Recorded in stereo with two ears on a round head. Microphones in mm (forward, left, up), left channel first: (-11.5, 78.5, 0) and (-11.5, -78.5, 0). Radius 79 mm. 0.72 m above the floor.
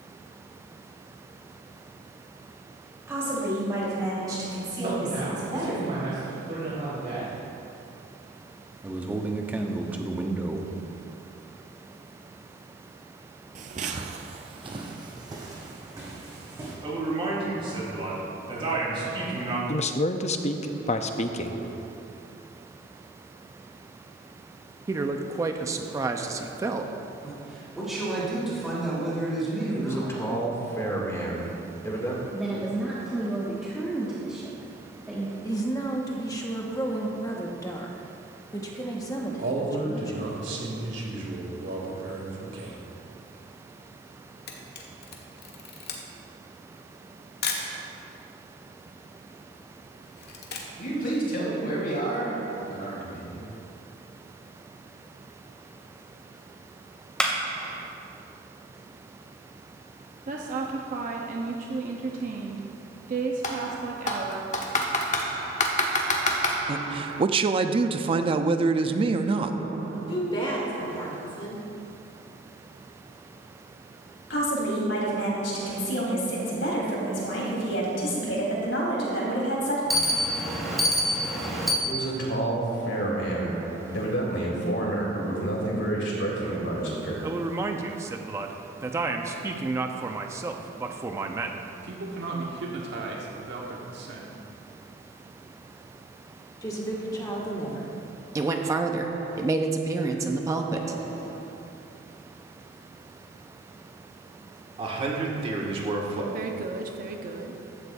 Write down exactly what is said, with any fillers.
Possibly he might have managed to conceal his sense of better. Put it in another bag. I was holding a candle to the window. I will remind you, said Blood, that I am speaking on... You must learn to speak by speaking. Peter looked quite as surprised as he felt. What shall I do to find out whether it is me? It was a tall, fair man. Evidently. Then it was not till your return to the ship that you... It is now, to be sure, growing rather dark, but you can examine it. Oliver did not seem as usual while preparing for King. Will you please tell me where we are? Thus occupied and mutually entertained, days passed like hours. Uh, what shall I do to find out whether it is me or not? Do that, Parkinson. Possibly he might have managed to conceal his sins better from his wife if he had anticipated that the knowledge of them would have had such... He was a tall, fair man, evidently a foreigner with nothing very striking about his appearance. I will remind you, said Blood, that I am speaking not for myself, but for my men. People cannot be hypnotized without their consent. She's a bigger child than ever. It went farther. It made its appearance in the pulpit. A hundred theories were afloat. Very good, very good.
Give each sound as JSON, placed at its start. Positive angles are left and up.
{"t": 3.1, "sound": "a woman speaking", "side_deg": -15, "distance_m": 3.5}
{"t": 4.8, "sound": "a man speaking", "side_deg": -45, "distance_m": 3.0}
{"t": 8.8, "sound": "a man speaking", "side_deg": -10, "distance_m": 0.9}
{"t": 13.6, "sound": "footsteps", "side_deg": -45, "distance_m": 0.9}
{"t": 16.8, "sound": "a man speaking", "side_deg": -30, "distance_m": 3.5}
{"t": 19.7, "sound": "a man speaking", "side_deg": 40, "distance_m": 0.6}
{"t": 24.9, "sound": "a man speaking", "side_deg": -20, "distance_m": 0.6}
{"t": 27.2, "sound": "a man speaking", "side_deg": 0, "distance_m": 3.5}
{"t": 29.7, "sound": "a man speaking", "side_deg": 15, "distance_m": 2.5}
{"t": 32.3, "sound": "a woman speaking", "side_deg": -5, "distance_m": 1.6}
{"t": 35.4, "sound": "a woman speaking", "side_deg": 20, "distance_m": 1.2}
{"t": 39.4, "sound": "a man speaking", "side_deg": -75, "distance_m": 2.5}
{"t": 44.5, "sound": "a camera shutter", "side_deg": 65, "distance_m": 1.5}
{"t": 50.8, "sound": "a man speaking", "side_deg": 55, "distance_m": 4.0}
{"t": 57.2, "sound": "a clap", "side_deg": 5, "distance_m": 2.5}
{"t": 60.3, "sound": "a woman speaking", "side_deg": -45, "distance_m": 0.9}
{"t": 63.4, "sound": "typing on a keyboard", "side_deg": 40, "distance_m": 1.2}
{"t": 66.7, "sound": "a man speaking", "side_deg": -30, "distance_m": 0.6}
{"t": 70.1, "sound": "a woman speaking", "side_deg": 25, "distance_m": 2.5}
{"t": 74.3, "sound": "a woman speaking", "side_deg": 70, "distance_m": 4.0}
{"t": 79.9, "sound": "an alarm", "side_deg": 0, "distance_m": 2.0}
{"t": 81.8, "sound": "a man speaking", "side_deg": 80, "distance_m": 3.0}
{"t": 87.2, "sound": "a man speaking", "side_deg": -15, "distance_m": 0.7}
{"t": 91.8, "sound": "a man speaking", "side_deg": -70, "distance_m": 1.4}
{"t": 96.6, "sound": "a woman speaking", "side_deg": 20, "distance_m": 2.0}
{"t": 98.3, "sound": "a woman speaking", "side_deg": -20, "distance_m": 0.8}
{"t": 104.8, "sound": "a man speaking", "side_deg": -35, "distance_m": 1.9}
{"t": 106.3, "sound": "a woman speaking", "side_deg": -50, "distance_m": 1.0}